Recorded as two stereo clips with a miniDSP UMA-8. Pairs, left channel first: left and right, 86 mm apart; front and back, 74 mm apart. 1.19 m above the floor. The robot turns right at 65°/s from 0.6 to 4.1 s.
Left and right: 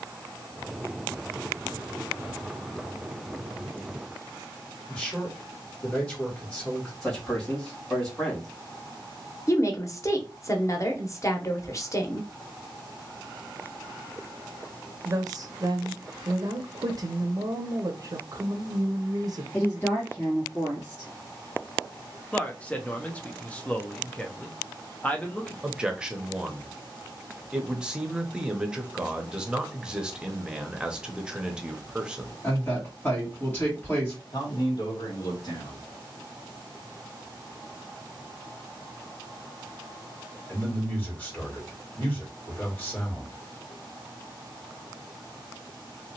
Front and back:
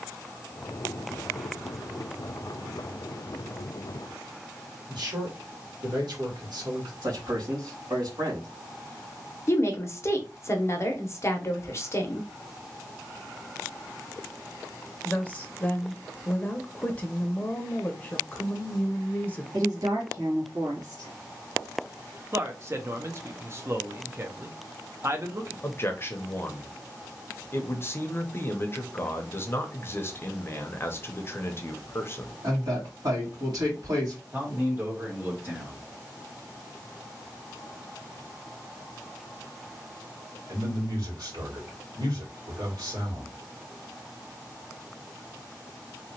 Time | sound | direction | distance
4.9 | a man speaking | 165° left | 2 m
7.0 | a man speaking | 175° left | 2 m
9.5 | a woman speaking | 45° left | 0.8 m
15.1 | a woman speaking | 65° right | 0.6 m
19.5 | a woman speaking | 155° left | 1.6 m
22.3 | a man speaking | 155° left | 0.6 m
25.6 | a man speaking | 15° right | 0.7 m
32.4 | a woman speaking | 160° left | 2 m
34.3 | a man speaking | 125° left | 1.8 m
40.5 | a man speaking | 165° left | 2 m